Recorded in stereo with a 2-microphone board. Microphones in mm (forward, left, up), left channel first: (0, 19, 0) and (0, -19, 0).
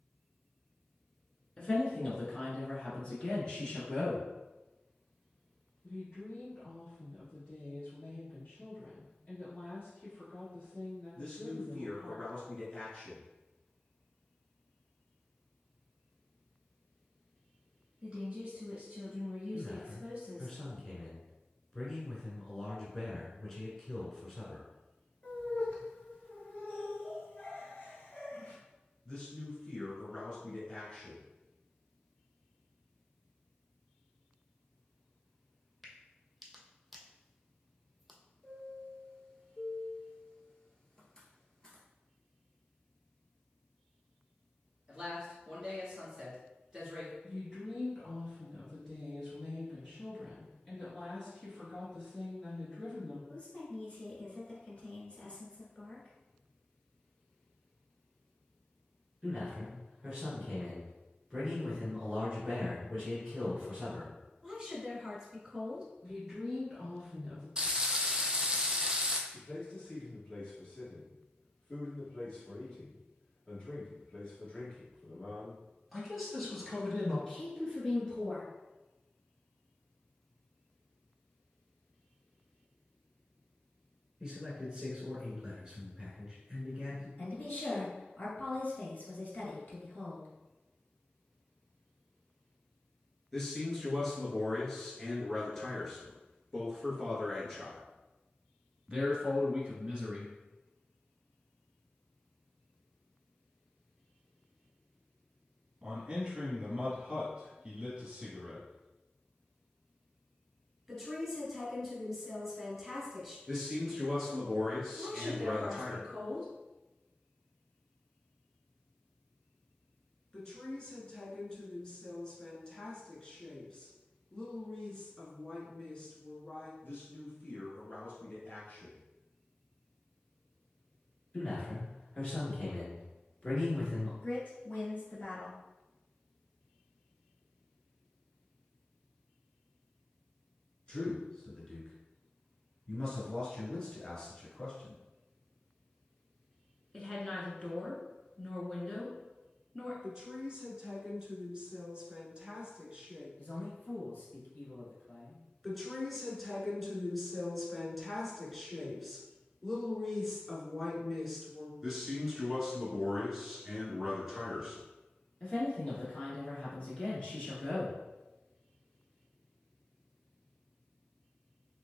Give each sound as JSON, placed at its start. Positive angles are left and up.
{"t": 1.6, "sound": "a woman speaking", "side_deg": 25, "distance_m": 1.3}
{"t": 5.8, "sound": "a woman speaking", "side_deg": 30, "distance_m": 2.0}
{"t": 11.2, "sound": "a man speaking", "side_deg": 30, "distance_m": 1.9}
{"t": 18.0, "sound": "a woman speaking", "side_deg": -25, "distance_m": 1.6}
{"t": 19.5, "sound": "a man speaking", "side_deg": 10, "distance_m": 1.4}
{"t": 25.2, "sound": "laughter", "side_deg": 40, "distance_m": 1.6}
{"t": 29.1, "sound": "a man speaking", "side_deg": 20, "distance_m": 1.6}
{"t": 35.8, "sound": "a crack", "side_deg": 0, "distance_m": 0.7}
{"t": 38.4, "sound": "a chime", "side_deg": 20, "distance_m": 1.0}
{"t": 44.9, "sound": "a man speaking", "side_deg": -15, "distance_m": 1.6}
{"t": 47.2, "sound": "a woman speaking", "side_deg": 10, "distance_m": 2.0}
{"t": 53.3, "sound": "a woman speaking", "side_deg": 35, "distance_m": 1.4}
{"t": 59.2, "sound": "a man speaking", "side_deg": -20, "distance_m": 1.9}
{"t": 64.4, "sound": "a woman speaking", "side_deg": -20, "distance_m": 1.1}
{"t": 66.0, "sound": "a woman speaking", "side_deg": -15, "distance_m": 1.8}
{"t": 67.6, "sound": "frying", "side_deg": -20, "distance_m": 0.6}
{"t": 69.3, "sound": "a man speaking", "side_deg": 25, "distance_m": 2.0}
{"t": 75.9, "sound": "a man speaking", "side_deg": 0, "distance_m": 1.8}
{"t": 77.3, "sound": "a woman speaking", "side_deg": 15, "distance_m": 1.7}
{"t": 84.2, "sound": "a man speaking", "side_deg": -25, "distance_m": 1.4}
{"t": 87.2, "sound": "a woman speaking", "side_deg": 45, "distance_m": 1.5}
{"t": 93.3, "sound": "a man speaking", "side_deg": 10, "distance_m": 1.5}
{"t": 98.9, "sound": "a man speaking", "side_deg": -30, "distance_m": 1.3}
{"t": 105.8, "sound": "a man speaking", "side_deg": -25, "distance_m": 1.5}
{"t": 110.9, "sound": "a woman speaking", "side_deg": -5, "distance_m": 1.7}
{"t": 113.5, "sound": "a man speaking", "side_deg": -5, "distance_m": 1.8}
{"t": 115.0, "sound": "a woman speaking", "side_deg": -10, "distance_m": 2.0}
{"t": 120.3, "sound": "a woman speaking", "side_deg": 25, "distance_m": 1.3}
{"t": 126.8, "sound": "a man speaking", "side_deg": 50, "distance_m": 1.9}
{"t": 131.3, "sound": "a man speaking", "side_deg": 30, "distance_m": 1.9}
{"t": 134.2, "sound": "a woman speaking", "side_deg": 45, "distance_m": 2.0}
{"t": 140.9, "sound": "a man speaking", "side_deg": 20, "distance_m": 1.4}
{"t": 146.9, "sound": "a woman speaking", "side_deg": 25, "distance_m": 1.1}
{"t": 150.0, "sound": "a woman speaking", "side_deg": -25, "distance_m": 1.2}
{"t": 153.4, "sound": "a man speaking", "side_deg": 50, "distance_m": 1.9}
{"t": 155.6, "sound": "a woman speaking", "side_deg": 0, "distance_m": 1.1}
{"t": 161.8, "sound": "a man speaking", "side_deg": -5, "distance_m": 1.4}
{"t": 165.4, "sound": "a woman speaking", "side_deg": 30, "distance_m": 1.6}